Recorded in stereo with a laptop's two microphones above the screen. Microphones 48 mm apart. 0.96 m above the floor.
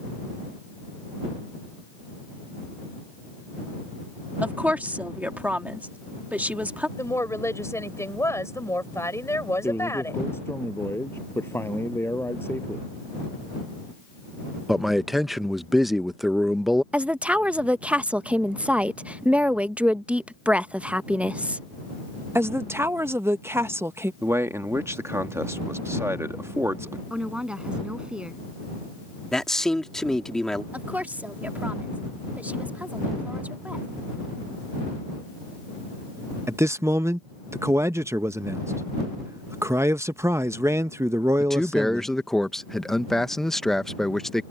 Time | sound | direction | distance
4.4 | a woman speaking | 30° right (ahead or behind) | ?
7.0 | a woman speaking | 70° left (ahead or behind) | ?
9.6 | a man speaking | 50° left (ahead or behind) | ?
14.7 | a man speaking | centre (ahead or behind) | ?
16.9 | a woman speaking | 25° right (ahead or behind) | ?
22.4 | a woman speaking | 55° right (ahead or behind) | ?
24.2 | a man speaking | 65° right (ahead or behind) | ?
27.1 | a woman speaking | 20° right (ahead or behind) | ?
29.3 | a man speaking | 10° left (ahead or behind) | ?
30.7 | a woman speaking | 35° right (ahead or behind) | ?
36.5 | a man speaking | 65° right (ahead or behind) | ?
41.4 | a man speaking | 10° left (ahead or behind) | ?